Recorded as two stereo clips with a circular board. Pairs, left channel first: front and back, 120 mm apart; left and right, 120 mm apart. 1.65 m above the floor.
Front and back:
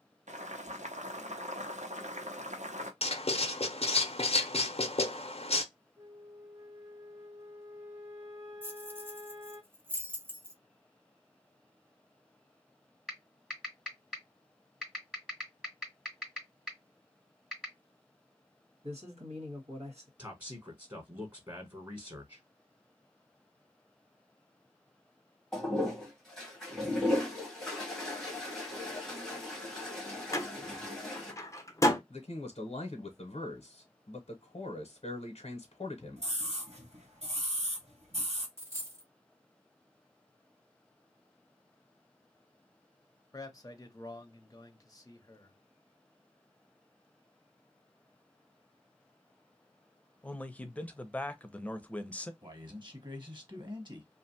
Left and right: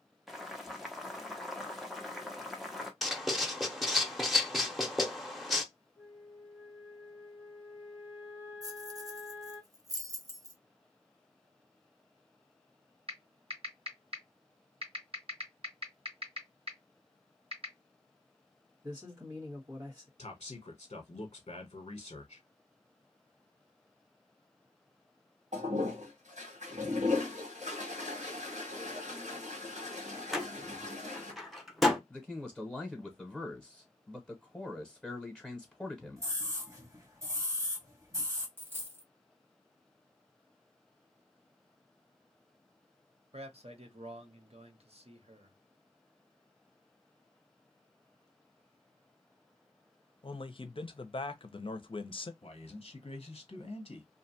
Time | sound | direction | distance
0.3 | boiling | straight behind | 0.8 m
3.0 | writing | straight ahead | 0.6 m
6.0 | a flute | 155° right | 1.2 m
8.6 | keys jangling | 120° right | 0.6 m
13.1 | typing on a keyboard | 95° right | 2 m
18.8 | a man speaking | 150° right | 1.7 m
20.2 | a man speaking | 120° left | 1.0 m
25.5 | a toilet flushing | 85° right | 1.3 m
30.3 | a door slam | straight ahead | 0.7 m
32.1 | a man speaking | 5° left | 0.8 m
36.2 | a scream | 155° right | 1.5 m
38.6 | a dropped coin | 145° right | 1.2 m
43.3 | a man speaking | 60° right | 0.8 m
50.2 | a man speaking | 75° left | 0.5 m
52.4 | a man speaking | 130° left | 1.0 m